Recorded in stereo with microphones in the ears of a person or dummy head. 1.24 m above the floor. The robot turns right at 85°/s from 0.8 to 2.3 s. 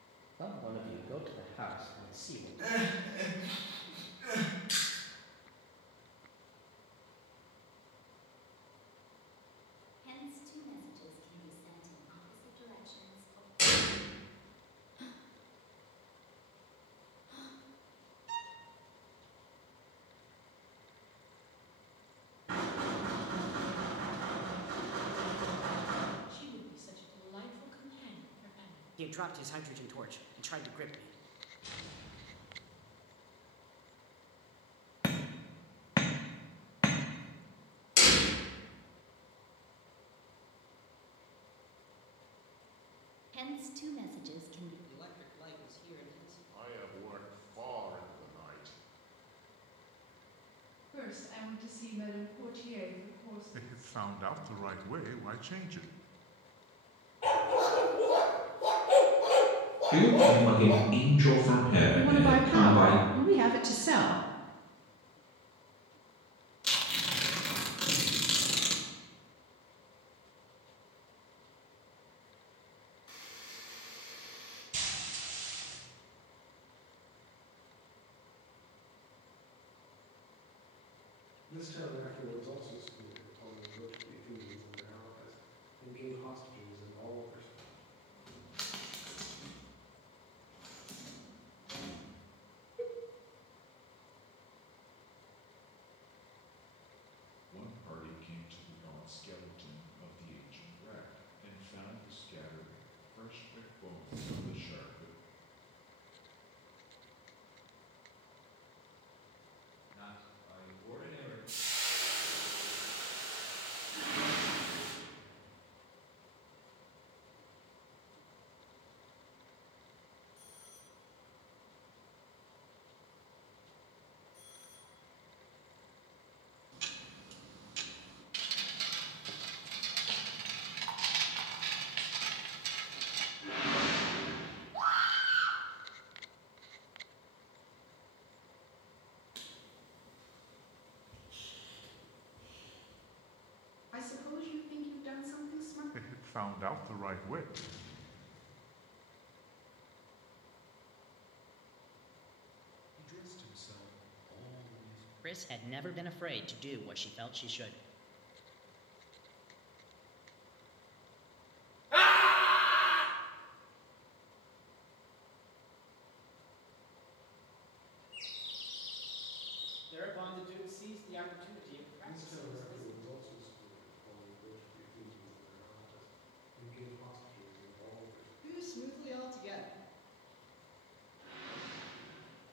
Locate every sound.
0.4 s a man speaking: 50° right, 1.0 m; by 2.5 s 80° left, 1.0 m
2.6 s crying: 45° right (ahead or behind), 2.5 m
4.7 s chewing: 35° left (ahead or behind), 2 m
10.0 s a woman speaking: 85° left, 2.5 m
13.6 s a door slam: 45° left (ahead or behind), 4 m
15.0 s a gasp: 40° left (ahead or behind), 1.0 m
18.3 s a violin: 50° right (ahead or behind), 0.8 m
22.5 s knocking: 85° right, 3 m
26.3 s a woman speaking: 30° left (ahead or behind), 2 m
29.0 s a man speaking: 85° right, 0.7 m
31.6 s an explosion: 60° left (ahead or behind), 2.5 m
35.0 s hammering: 25° left (ahead or behind), 0.6 m
38.0 s a door slam: 85° left, 2.5 m
43.3 s a woman speaking: 40° right (ahead or behind), 1.1 m
44.9 s a man speaking: 25° left (ahead or behind), 1.4 m
46.5 s a man speaking: 20° right (ahead or behind), 1.1 m
50.9 s a woman speaking: 25° left (ahead or behind), 3.5 m
53.5 s a man speaking: 75° right (ahead or behind), 0.7 m
57.2 s a dog barking: 35° left (ahead or behind), 1.5 m
59.9 s a man speaking: 75° left (ahead or behind), 2 m
62.0 s a woman speaking: 50° right (ahead or behind), 0.9 m
66.6 s tearing paper: centre (ahead or behind), 1.4 m
73.1 s a buzzer: 25° left (ahead or behind), 1.3 m
74.7 s frying: 35° right (ahead or behind), 1.1 m
81.5 s a man speaking: 35° left (ahead or behind), 4 m
87.6 s a cupboard door: 5° left (ahead or behind), 1.1 m
92.8 s a cowbell: centre (ahead or behind), 0.7 m
97.5 s a man speaking: 35° left (ahead or behind), 1.4 m
104.1 s a thud: 55° right (ahead or behind), 1.2 m
109.9 s a man speaking: 80° left, 2.5 m
111.5 s frying: 15° right (ahead or behind), 3.5 m
113.9 s a whoosh: 65° right (ahead or behind), 2.5 m
120.4 s a bell: 75° left (ahead or behind), 2.5 m
126.7 s ticking: 70° right (ahead or behind), 0.8 m
128.3 s dripping: 45° right (ahead or behind), 0.6 m
133.4 s a whoosh: 45° left (ahead or behind), 3.5 m
134.7 s a scream: 40° right (ahead or behind), 1.6 m
139.3 s writing: 20° right (ahead or behind), 1.3 m
143.9 s a woman speaking: 60° left (ahead or behind), 2 m
145.9 s a man speaking: 10° right (ahead or behind), 0.5 m
147.5 s an explosion: 55° left (ahead or behind), 0.5 m
153.0 s a man speaking: 50° left (ahead or behind), 2.5 m
155.2 s a man speaking: 5° right (ahead or behind), 0.6 m
161.9 s a scream: centre (ahead or behind), 1.4 m
168.1 s a bird: 35° left (ahead or behind), 2 m
169.9 s a man speaking: 45° left (ahead or behind), 3.5 m
172.0 s a man speaking: 60° left (ahead or behind), 2.0 m
178.4 s a woman speaking: 75° left (ahead or behind), 1.2 m
181.2 s a whoosh: 15° right (ahead or behind), 4.5 m